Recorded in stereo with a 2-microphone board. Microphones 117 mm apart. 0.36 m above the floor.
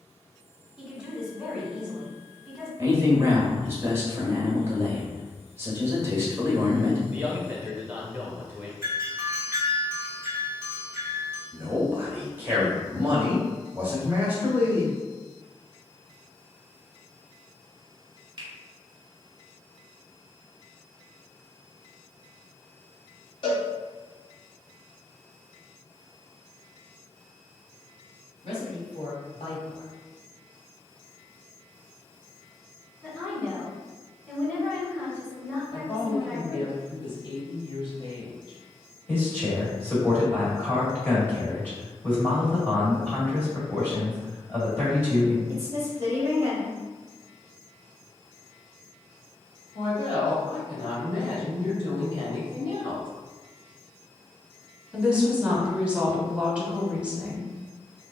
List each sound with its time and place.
0.8 s a woman speaking: 5° right (ahead or behind), 1.1 m
2.8 s a man speaking: 20° right (ahead or behind), 1.4 m
7.1 s a man speaking: 15° right (ahead or behind), 0.8 m
8.8 s a doorbell: 20° right (ahead or behind), 1.3 m
11.5 s a man speaking: 15° right (ahead or behind), 1.6 m
18.4 s a finger snap: 40° right (ahead or behind), 1.6 m
23.4 s a cowbell: 50° left (ahead or behind), 1.5 m
28.4 s a man speaking: 55° left (ahead or behind), 1.6 m
33.0 s a woman speaking: 10° left (ahead or behind), 1.7 m
35.7 s a woman speaking: 40° left (ahead or behind), 1.3 m
39.1 s a man speaking: 15° left (ahead or behind), 1.7 m
45.5 s a woman speaking: 25° right (ahead or behind), 1.5 m
49.7 s a woman speaking: 45° left (ahead or behind), 1.9 m
54.9 s a woman speaking: 10° right (ahead or behind), 0.9 m